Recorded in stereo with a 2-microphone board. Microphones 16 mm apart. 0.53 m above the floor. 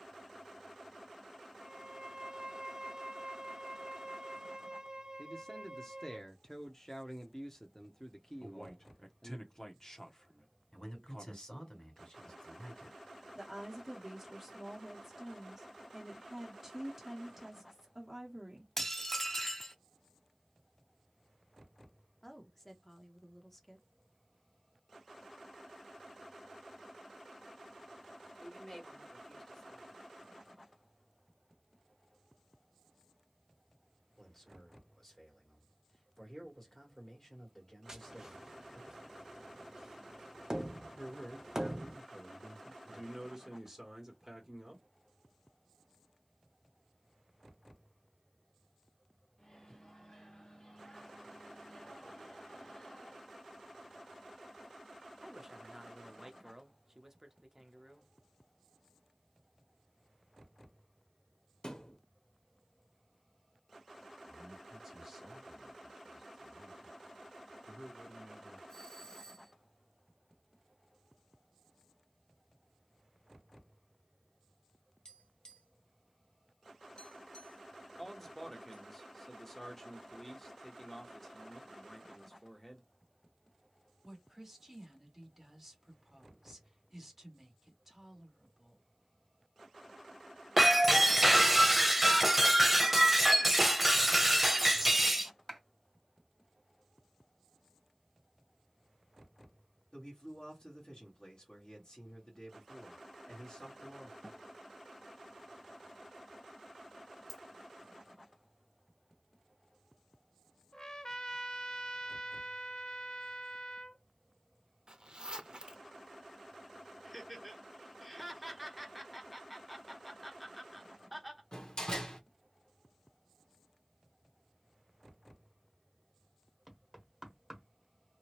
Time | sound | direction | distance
1.6 | a violin | 55° right (ahead or behind) | 0.5 m
5.2 | a man speaking | 20° left (ahead or behind) | 0.6 m
8.4 | a man speaking | 30° left (ahead or behind) | 0.8 m
10.7 | a man speaking | 55° left (ahead or behind) | 1.9 m
13.3 | a woman speaking | 15° right (ahead or behind) | 1.2 m
18.8 | dishes clattering | 15° left (ahead or behind) | 0.5 m
22.2 | a woman speaking | 10° left (ahead or behind) | 0.8 m
28.4 | a woman speaking | 20° left (ahead or behind) | 1.6 m
34.2 | a man speaking | 10° left (ahead or behind) | 1.9 m
37.9 | tapping | 35° right (ahead or behind) | 1.2 m
41.0 | a man speaking | 10° left (ahead or behind) | 1.2 m
42.9 | a man speaking | 30° right (ahead or behind) | 1.6 m
49.4 | a microwave | 40° left (ahead or behind) | 1.3 m
55.2 | a man speaking | 25° right (ahead or behind) | 0.7 m
61.6 | a thud | 55° left (ahead or behind) | 0.8 m
64.3 | a man speaking | 30° right (ahead or behind) | 1.7 m
68.7 | a doorbell | 35° left (ahead or behind) | 1.9 m
75.0 | tapping | 65° left (ahead or behind) | 1.0 m
78.0 | a man speaking | 15° left (ahead or behind) | 0.9 m
84.0 | a woman speaking | 25° right (ahead or behind) | 1.7 m
90.6 | breaking glass | 10° right (ahead or behind) | 0.6 m
95.5 | a clap | 10° left (ahead or behind) | 1.9 m
99.9 | a man speaking | 45° left (ahead or behind) | 1.4 m
104.2 | a guitar | 5° left (ahead or behind) | 0.6 m
107.3 | a dropped coin | 10° right (ahead or behind) | 0.6 m
110.7 | a trumpet | 55° left (ahead or behind) | 0.5 m
114.9 | a zipper | 70° right (ahead or behind) | 0.6 m
117.0 | laughter | 5° right (ahead or behind) | 0.9 m
121.5 | a door slam | 55° left (ahead or behind) | 0.9 m
126.7 | knocking | 10° right (ahead or behind) | 1.2 m